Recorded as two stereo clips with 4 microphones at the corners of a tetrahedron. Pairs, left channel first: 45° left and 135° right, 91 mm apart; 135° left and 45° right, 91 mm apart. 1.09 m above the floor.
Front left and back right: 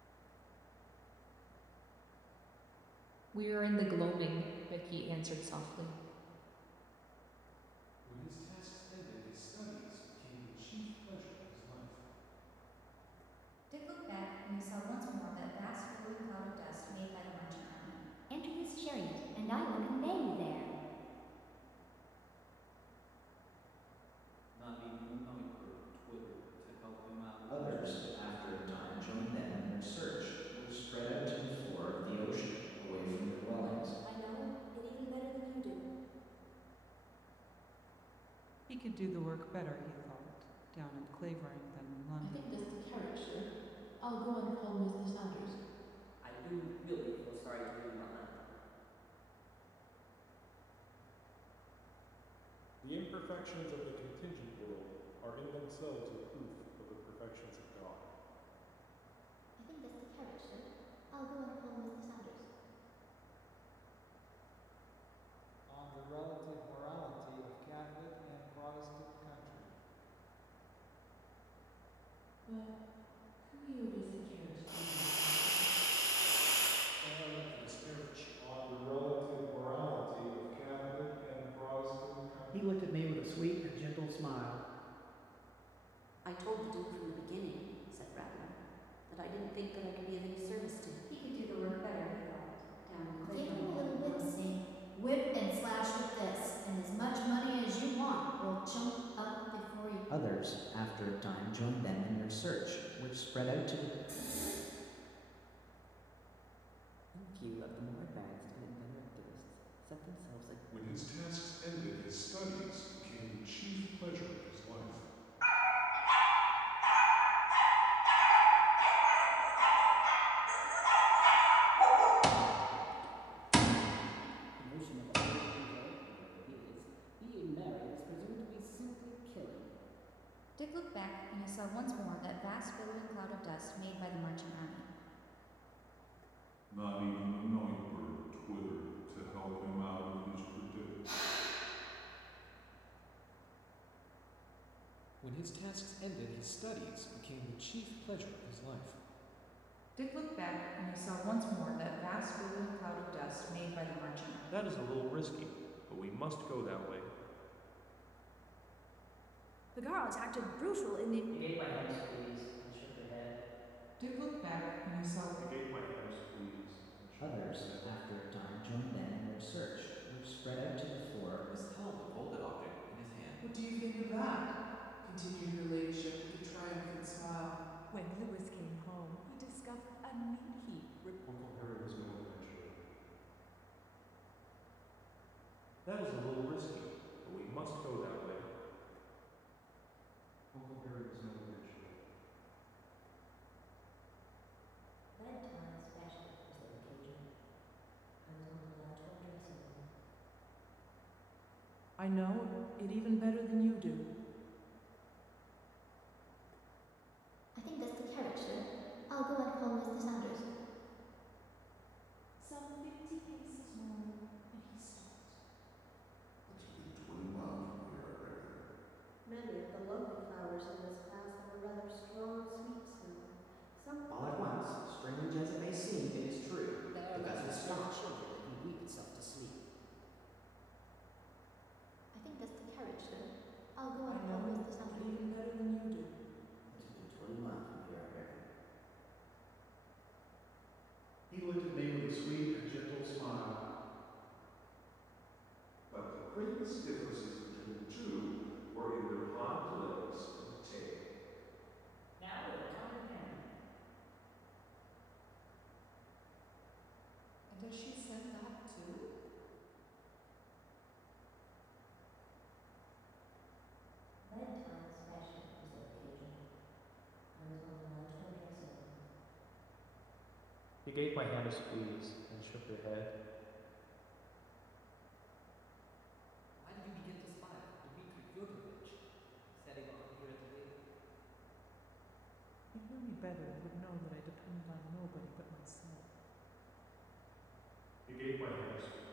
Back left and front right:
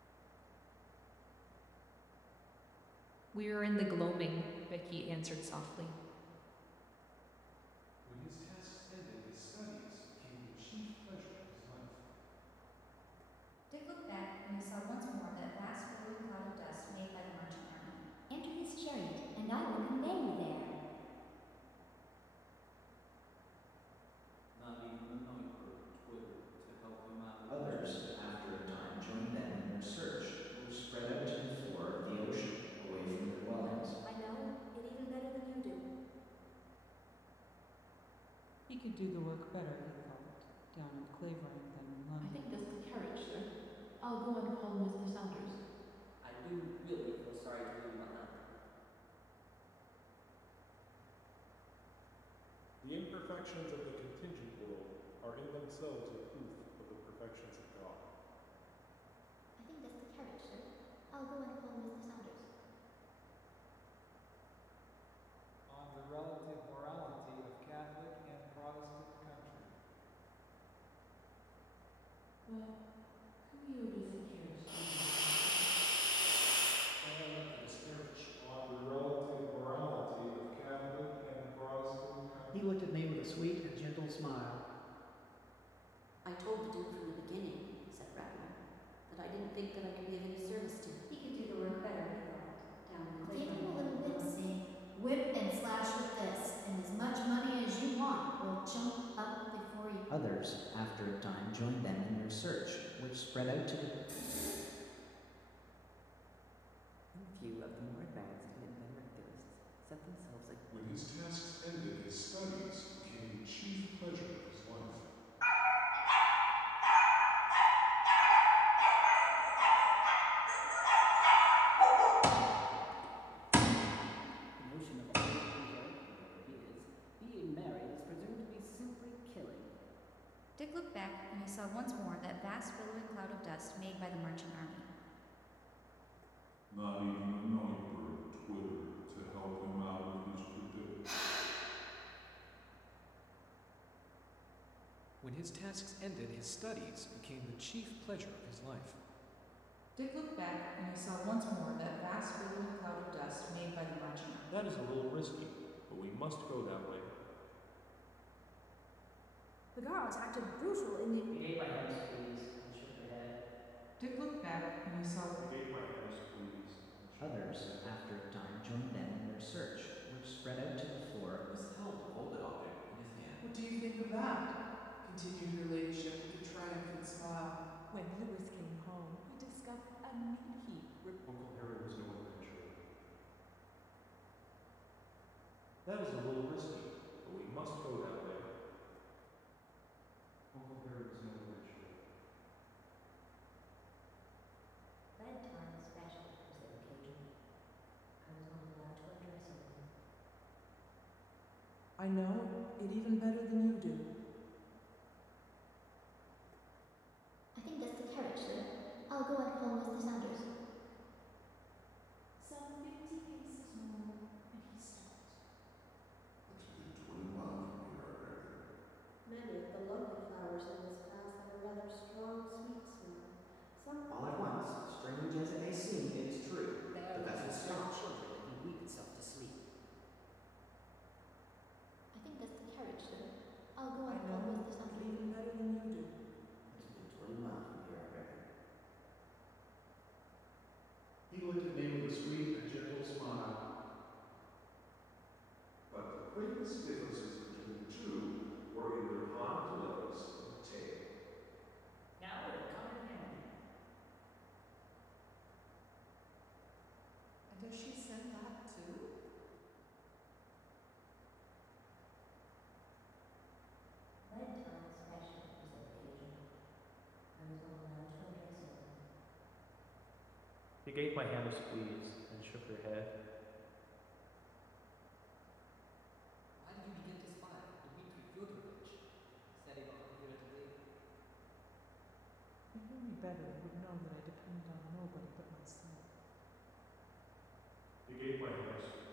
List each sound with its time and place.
3.3 s a woman speaking: 135° right, 0.6 m
8.1 s a man speaking: 10° left, 3 m
13.7 s a woman speaking: 170° left, 1.8 m
18.3 s a woman speaking: 120° left, 1.0 m
24.5 s a man speaking: 150° left, 1.6 m
27.5 s a man speaking: straight ahead, 2.5 m
34.0 s a woman speaking: 155° right, 0.9 m
38.7 s a woman speaking: 135° left, 0.5 m
42.2 s a woman speaking: 25° left, 1.3 m
46.2 s a man speaking: 20° right, 1.6 m
52.8 s a man speaking: 90° left, 0.8 m
59.6 s a woman speaking: 170° right, 0.9 m
65.7 s a man speaking: 70° left, 0.9 m
72.5 s a woman speaking: 135° left, 1.5 m
74.7 s a hiss: 100° left, 0.5 m
77.0 s a man speaking: 135° left, 1.9 m
78.4 s a man speaking: 160° left, 1.9 m
82.5 s a man speaking: 155° left, 0.6 m
86.2 s a woman speaking: 85° right, 1.1 m
91.1 s a woman speaking: 100° left, 2 m
93.2 s a woman speaking: straight ahead, 1.4 m
100.1 s a man speaking: 95° left, 0.6 m
104.0 s a zipper: 105° left, 1.8 m
107.1 s a man speaking: 105° right, 0.8 m
110.7 s a man speaking: 55° right, 1.8 m
115.4 s a dog barking: 95° left, 1.2 m
122.2 s an alarm clock: 45° right, 0.6 m
124.6 s a man speaking: 150° right, 0.7 m
130.6 s a woman speaking: 45° left, 0.6 m
136.7 s a man speaking: 65° right, 1.9 m
141.0 s breathing: 45° left, 2 m
145.2 s a man speaking: 45° left, 0.6 m
150.0 s a woman speaking: 25° right, 1.3 m
154.5 s a man speaking: 125° left, 0.7 m
159.8 s a woman speaking: 140° left, 0.5 m
161.3 s a man speaking: straight ahead, 3 m
164.0 s a woman speaking: 155° right, 1.2 m
165.4 s a man speaking: 60° right, 2 m
167.2 s a man speaking: 55° left, 0.8 m
171.5 s a man speaking: 130° left, 2.0 m
173.4 s a woman speaking: 90° left, 1.8 m
177.9 s a woman speaking: 10° right, 0.7 m
181.3 s a man speaking: 70° left, 1.4 m
185.9 s a man speaking: 10° right, 0.9 m
190.5 s a man speaking: 120° left, 1.5 m
195.1 s a woman speaking: 55° left, 1.8 m
202.0 s a woman speaking: 155° left, 0.6 m
207.6 s a woman speaking: 5° right, 1.3 m
212.4 s a woman speaking: 5° right, 0.8 m
216.5 s a man speaking: 5° left, 2.5 m
219.3 s a woman speaking: 155° left, 1.5 m
224.1 s a man speaking: 75° right, 1.1 m
226.9 s a man speaking: 100° right, 0.8 m
232.1 s a woman speaking: 75° right, 1.0 m
234.1 s a woman speaking: 15° left, 1.1 m
236.7 s a man speaking: 35° left, 2.5 m
241.3 s a man speaking: 120° left, 1.8 m
245.9 s a man speaking: 5° right, 2.5 m
252.2 s a man speaking: 45° left, 3 m
257.5 s a woman speaking: 10° left, 1.1 m
264.2 s a woman speaking: 175° left, 1.6 m
270.9 s a man speaking: 20° left, 0.7 m
276.6 s a man speaking: 20° right, 1.6 m
282.7 s a woman speaking: 10° right, 0.6 m
288.1 s a man speaking: 40° right, 2.5 m